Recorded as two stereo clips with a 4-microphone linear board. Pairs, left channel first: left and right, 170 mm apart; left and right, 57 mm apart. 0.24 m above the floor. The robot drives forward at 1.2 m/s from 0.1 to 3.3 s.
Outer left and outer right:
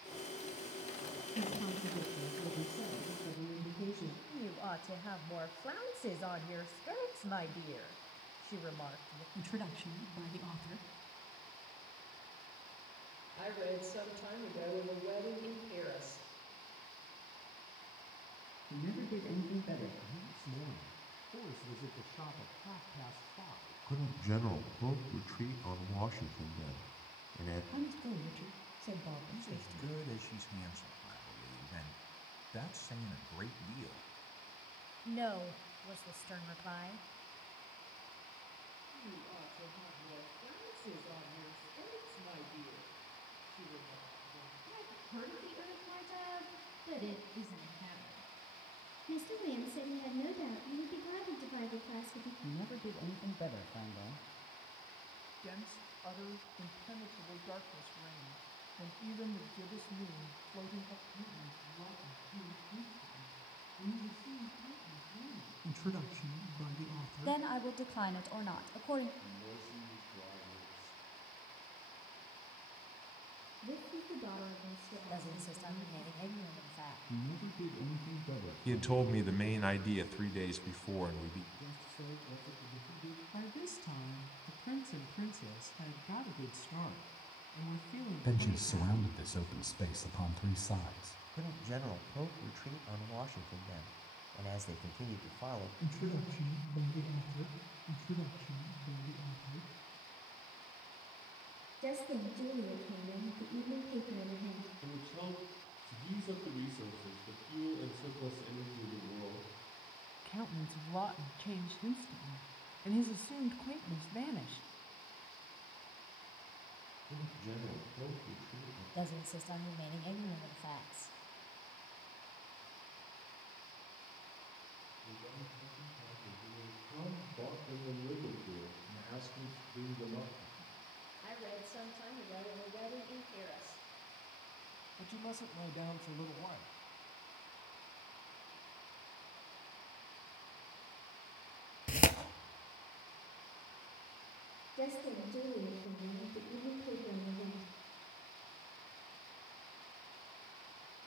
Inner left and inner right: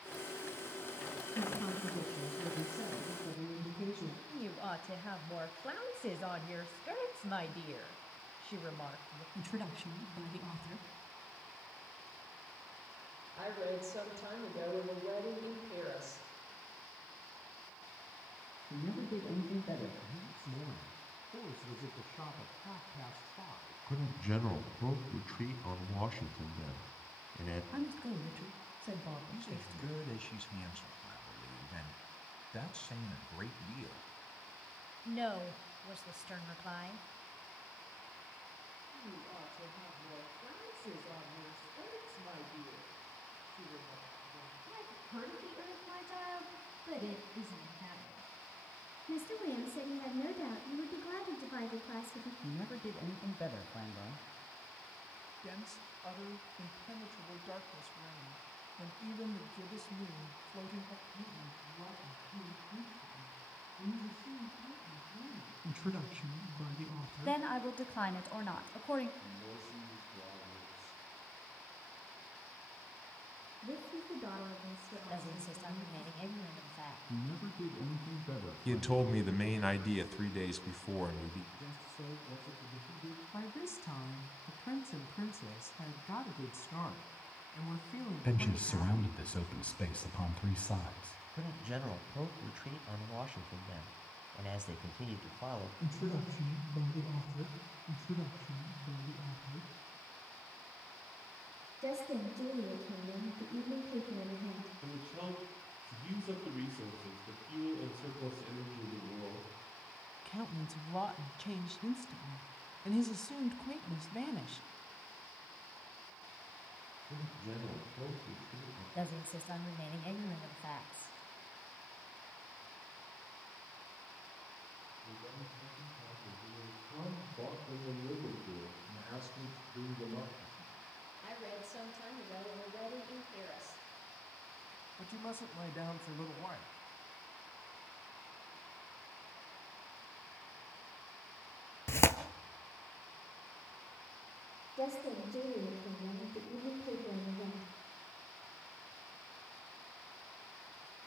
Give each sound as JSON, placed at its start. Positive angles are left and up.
{"t": 1.4, "sound": "a woman speaking", "side_deg": 35, "distance_m": 2.5}
{"t": 4.3, "sound": "a woman speaking", "side_deg": 15, "distance_m": 1.0}
{"t": 9.3, "sound": "a man speaking", "side_deg": -5, "distance_m": 1.7}
{"t": 13.3, "sound": "a woman speaking", "side_deg": -60, "distance_m": 7.0}
{"t": 18.7, "sound": "a man speaking", "side_deg": 75, "distance_m": 4.5}
{"t": 20.0, "sound": "a man speaking", "side_deg": 25, "distance_m": 1.7}
{"t": 23.9, "sound": "a man speaking", "side_deg": 15, "distance_m": 1.5}
{"t": 27.7, "sound": "a woman speaking", "side_deg": -40, "distance_m": 1.9}
{"t": 29.3, "sound": "a man speaking", "side_deg": 15, "distance_m": 1.2}
{"t": 35.0, "sound": "a woman speaking", "side_deg": -15, "distance_m": 1.0}
{"t": 38.9, "sound": "a woman speaking", "side_deg": -55, "distance_m": 5.0}
{"t": 44.7, "sound": "a woman speaking", "side_deg": -40, "distance_m": 2.0}
{"t": 49.1, "sound": "a woman speaking", "side_deg": 45, "distance_m": 3.0}
{"t": 52.4, "sound": "a man speaking", "side_deg": 30, "distance_m": 1.0}
{"t": 55.4, "sound": "a woman speaking", "side_deg": 5, "distance_m": 1.2}
{"t": 61.1, "sound": "a woman speaking", "side_deg": 25, "distance_m": 2.5}
{"t": 65.6, "sound": "a man speaking", "side_deg": -20, "distance_m": 2.0}
{"t": 67.2, "sound": "a woman speaking", "side_deg": 25, "distance_m": 1.2}
{"t": 69.2, "sound": "a man speaking", "side_deg": -5, "distance_m": 6.0}
{"t": 73.6, "sound": "a woman speaking", "side_deg": -40, "distance_m": 3.0}
{"t": 75.1, "sound": "a woman speaking", "side_deg": 15, "distance_m": 1.6}
{"t": 77.1, "sound": "a man speaking", "side_deg": 45, "distance_m": 1.7}
{"t": 78.7, "sound": "a man speaking", "side_deg": 5, "distance_m": 1.2}
{"t": 81.5, "sound": "a man speaking", "side_deg": 75, "distance_m": 4.5}
{"t": 83.3, "sound": "a woman speaking", "side_deg": 50, "distance_m": 1.5}
{"t": 88.2, "sound": "a man speaking", "side_deg": 25, "distance_m": 1.5}
{"t": 91.3, "sound": "a man speaking", "side_deg": -20, "distance_m": 1.1}
{"t": 95.8, "sound": "a man speaking", "side_deg": 75, "distance_m": 5.5}
{"t": 97.9, "sound": "a man speaking", "side_deg": 60, "distance_m": 2.5}
{"t": 101.8, "sound": "a woman speaking", "side_deg": -70, "distance_m": 4.5}
{"t": 104.8, "sound": "a man speaking", "side_deg": -25, "distance_m": 6.0}
{"t": 110.2, "sound": "a woman speaking", "side_deg": 10, "distance_m": 1.0}
{"t": 117.1, "sound": "a man speaking", "side_deg": -40, "distance_m": 6.5}
{"t": 119.0, "sound": "a woman speaking", "side_deg": 30, "distance_m": 1.5}
{"t": 125.0, "sound": "a man speaking", "side_deg": -45, "distance_m": 5.5}
{"t": 126.9, "sound": "a man speaking", "side_deg": -25, "distance_m": 9.0}
{"t": 131.2, "sound": "a woman speaking", "side_deg": -5, "distance_m": 5.0}
{"t": 135.0, "sound": "a man speaking", "side_deg": 45, "distance_m": 1.2}
{"t": 141.9, "sound": "tearing paper", "side_deg": 50, "distance_m": 0.7}
{"t": 144.8, "sound": "a woman speaking", "side_deg": 80, "distance_m": 5.5}